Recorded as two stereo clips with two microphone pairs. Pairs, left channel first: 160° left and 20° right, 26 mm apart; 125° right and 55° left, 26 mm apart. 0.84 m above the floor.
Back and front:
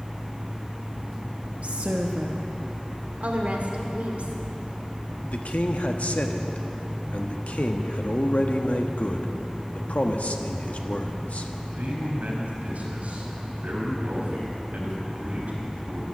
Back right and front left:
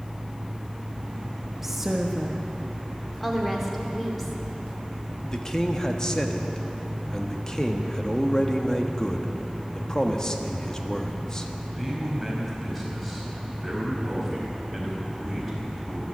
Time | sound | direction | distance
1.6 | a woman speaking | 20° right | 1.0 m
3.2 | a woman speaking | 35° right | 2.5 m
5.3 | a man speaking | 170° left | 1.2 m
11.7 | a man speaking | 35° right | 4.5 m